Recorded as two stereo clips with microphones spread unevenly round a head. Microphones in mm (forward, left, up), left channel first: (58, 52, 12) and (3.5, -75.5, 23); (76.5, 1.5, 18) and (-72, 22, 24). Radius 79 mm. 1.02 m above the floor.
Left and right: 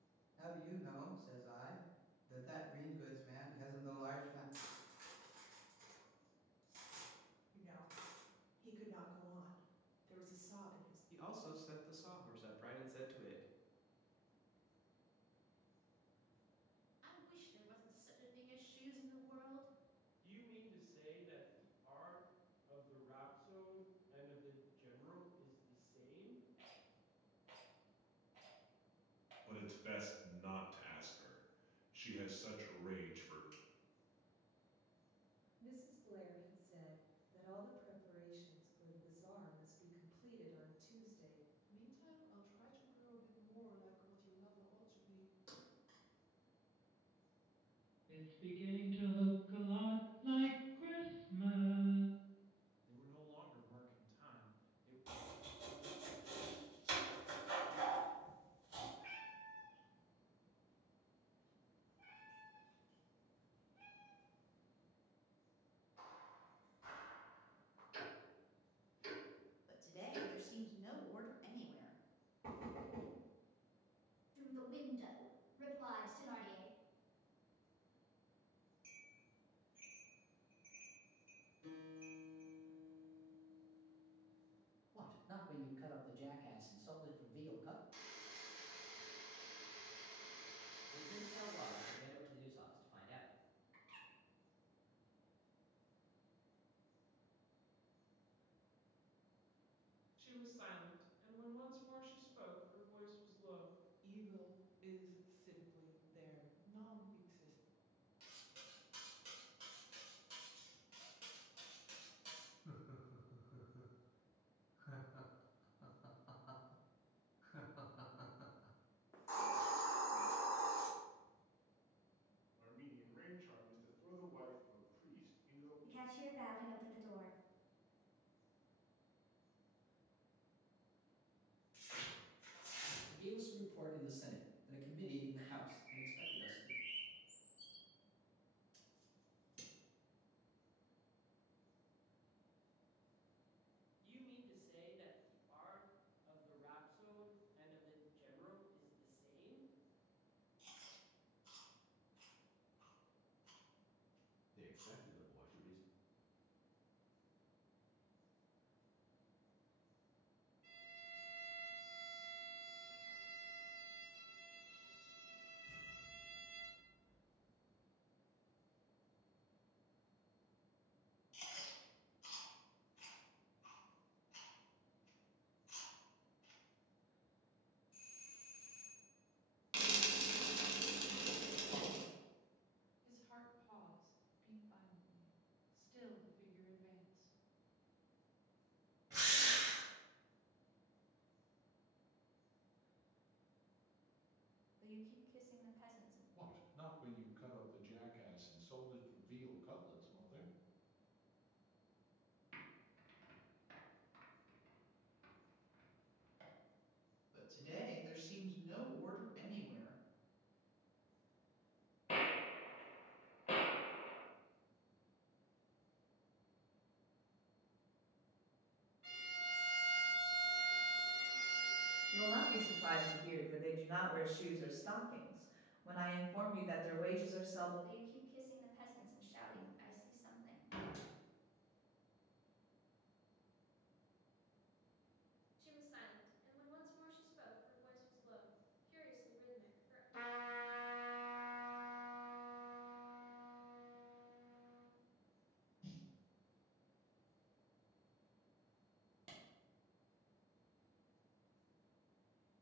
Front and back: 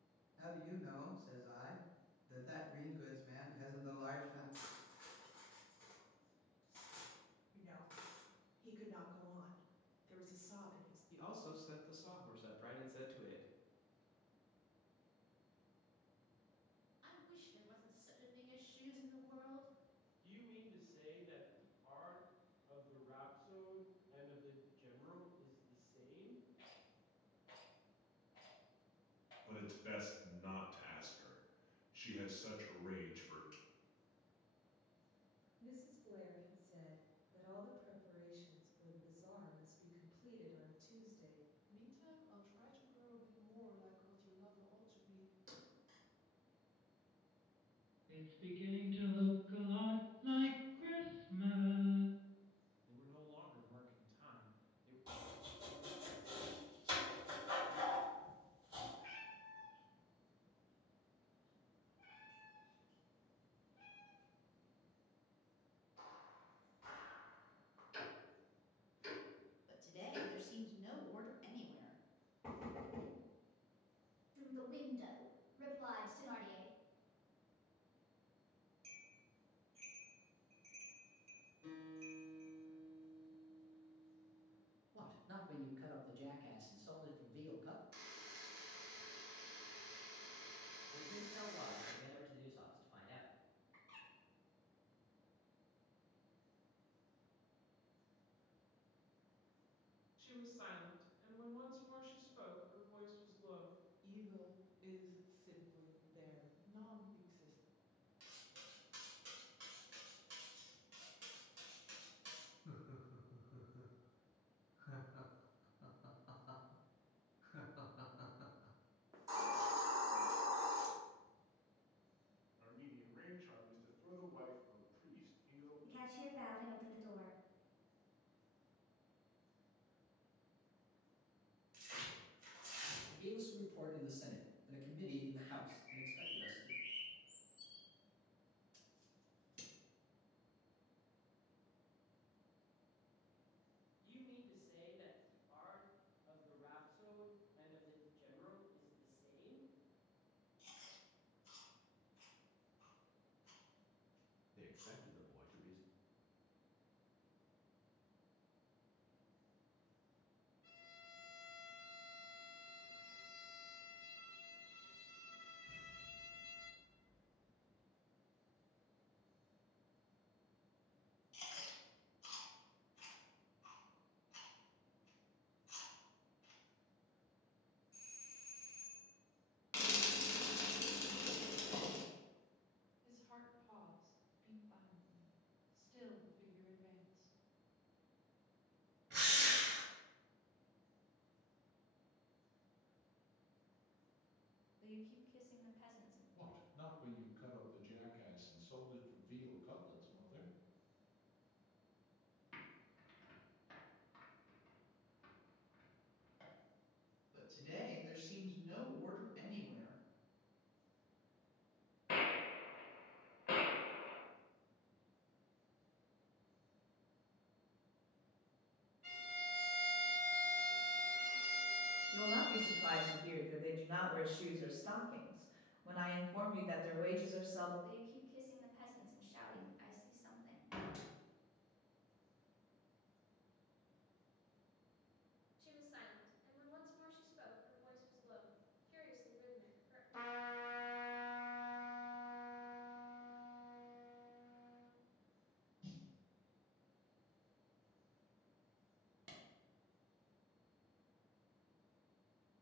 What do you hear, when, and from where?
0.4 s a man speaking: 155° right, 1.4 m
4.5 s cutlery clinking: 90° right, 0.7 m
7.5 s a woman speaking: 85° right, 1.4 m
11.1 s a man speaking: 15° right, 0.8 m
17.0 s a woman speaking: 130° right, 0.9 m
20.2 s a man speaking: 135° right, 1.4 m
26.6 s a rattle: 70° right, 0.8 m
29.5 s a man speaking: 70° right, 1.1 m
33.5 s a finger snap: 105° right, 1.6 m
35.6 s a woman speaking: 90° right, 1.3 m
41.7 s a woman speaking: 105° left, 0.9 m
45.5 s a thud: 175° left, 0.9 m
48.1 s singing: 170° right, 0.8 m
52.9 s a man speaking: 155° right, 0.5 m
55.1 s chopping: 120° right, 1.4 m
59.0 s a cat meowing: 65° right, 0.6 m
66.0 s footsteps: 5° right, 1.1 m; by 67.8 s 120° left, 1.2 m
67.9 s ticking: 100° right, 1.5 m
69.7 s a woman speaking: 5° left, 0.7 m
72.4 s knocking: 100° right, 1.4 m
74.3 s a woman speaking: 160° right, 1.5 m
78.8 s a bell: 175° left, 0.6 m
81.6 s a guitar: 115° right, 1.4 m
84.9 s a man speaking: 170° left, 0.8 m
87.9 s a buzzer: 170° right, 0.6 m
90.9 s a man speaking: 100° right, 1.8 m
93.7 s a bird: 115° right, 1.4 m
100.2 s a woman speaking: 65° right, 1.2 m
104.0 s a woman speaking: 130° right, 0.6 m
108.2 s cutlery clinking: 170° right, 0.9 m
112.7 s laughter: 10° right, 1.3 m
119.1 s a hiss: 130° left, 0.6 m
122.6 s a man speaking: 150° right, 1.3 m
125.8 s a woman speaking: 165° right, 1.4 m
131.7 s tearing paper: 145° left, 0.7 m
133.1 s a man speaking: 160° right, 1.4 m
135.7 s a bird: 15° right, 0.9 m
138.7 s scissors: 150° right, 1.7 m
144.0 s a man speaking: 70° right, 0.9 m
150.6 s chewing: 60° right, 1.1 m
154.6 s a man speaking: 95° left, 0.9 m
160.6 s a violin: 75° right, 1.1 m
165.7 s an explosion: 130° right, 1.6 m
171.3 s chewing: 35° left, 0.7 m
177.9 s a doorbell: 50° left, 0.7 m
179.7 s frying: 70° right, 0.6 m
183.0 s a woman speaking: 100° right, 1.5 m
189.1 s a drill: 175° left, 0.9 m
194.8 s a woman speaking: 45° right, 0.7 m
196.3 s a man speaking: 30° right, 1.1 m
202.5 s typing on a keyboard: 95° right, 0.9 m
207.3 s a woman speaking: 155° right, 1.5 m
212.1 s a gunshot: 20° left, 0.6 m
219.0 s a violin: 140° right, 1.4 m
222.1 s a woman speaking: 170° right, 0.6 m
227.8 s a woman speaking: 145° right, 1.4 m
230.7 s a door slam: 90° left, 0.6 m
235.6 s a woman speaking: 125° right, 1.4 m
240.1 s a trumpet: 65° left, 0.6 m
245.8 s a snare drum: 125° left, 1.0 m
249.3 s a clap: 170° right, 0.6 m